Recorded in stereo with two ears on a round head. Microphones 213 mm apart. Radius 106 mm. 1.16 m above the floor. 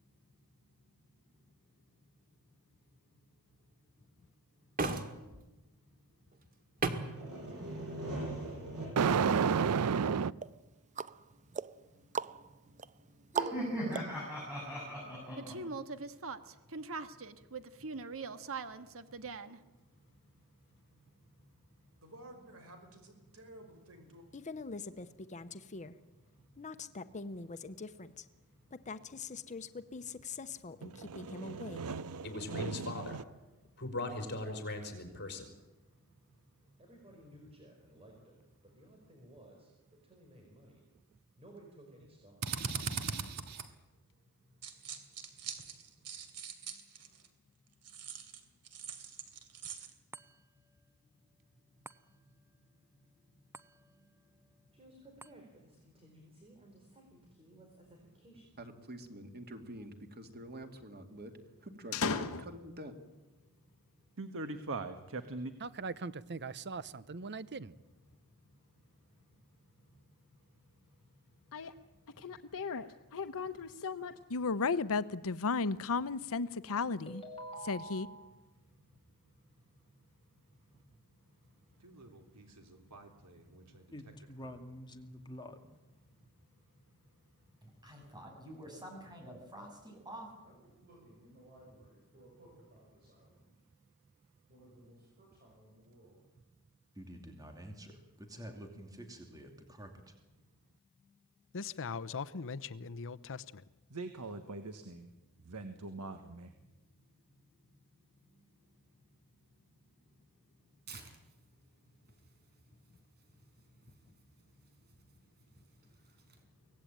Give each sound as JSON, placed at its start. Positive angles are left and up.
{"t": 4.8, "sound": "a door slam", "side_deg": -35, "distance_m": 1.9}
{"t": 7.0, "sound": "sawing", "side_deg": -70, "distance_m": 9.5}
{"t": 9.0, "sound": "an explosion", "side_deg": -65, "distance_m": 0.5}
{"t": 10.4, "sound": "ticking", "side_deg": -30, "distance_m": 0.5}
{"t": 13.3, "sound": "laughter", "side_deg": -5, "distance_m": 8.0}
{"t": 15.4, "sound": "a woman speaking", "side_deg": -60, "distance_m": 1.6}
{"t": 22.0, "sound": "a man speaking", "side_deg": -65, "distance_m": 5.5}
{"t": 24.3, "sound": "a woman speaking", "side_deg": 30, "distance_m": 0.9}
{"t": 30.8, "sound": "sawing", "side_deg": -65, "distance_m": 0.8}
{"t": 32.2, "sound": "a man speaking", "side_deg": 45, "distance_m": 5.0}
{"t": 36.8, "sound": "a man speaking", "side_deg": -25, "distance_m": 4.5}
{"t": 42.4, "sound": "a drill", "side_deg": -75, "distance_m": 2.0}
{"t": 44.6, "sound": "a dropped coin", "side_deg": -70, "distance_m": 3.0}
{"t": 50.1, "sound": "a chime", "side_deg": -10, "distance_m": 0.6}
{"t": 54.7, "sound": "a woman speaking", "side_deg": -25, "distance_m": 4.5}
{"t": 58.6, "sound": "a man speaking", "side_deg": -45, "distance_m": 2.5}
{"t": 61.9, "sound": "a door slam", "side_deg": 60, "distance_m": 1.4}
{"t": 64.2, "sound": "a man speaking", "side_deg": -60, "distance_m": 1.3}
{"t": 65.6, "sound": "a man speaking", "side_deg": -50, "distance_m": 0.9}
{"t": 71.5, "sound": "a woman speaking", "side_deg": 65, "distance_m": 0.9}
{"t": 74.3, "sound": "a woman speaking", "side_deg": 60, "distance_m": 0.8}
{"t": 77.1, "sound": "a ringtone", "side_deg": 25, "distance_m": 3.5}
{"t": 81.8, "sound": "a man speaking", "side_deg": -80, "distance_m": 3.5}
{"t": 83.9, "sound": "a woman speaking", "side_deg": 20, "distance_m": 2.5}
{"t": 87.6, "sound": "a man speaking", "side_deg": -20, "distance_m": 7.5}
{"t": 90.4, "sound": "a man speaking", "side_deg": -40, "distance_m": 7.0}
{"t": 97.0, "sound": "a man speaking", "side_deg": -15, "distance_m": 2.5}
{"t": 101.5, "sound": "a man speaking", "side_deg": 55, "distance_m": 0.9}
{"t": 103.9, "sound": "a man speaking", "side_deg": -70, "distance_m": 1.6}
{"t": 110.9, "sound": "tearing paper", "side_deg": -45, "distance_m": 4.0}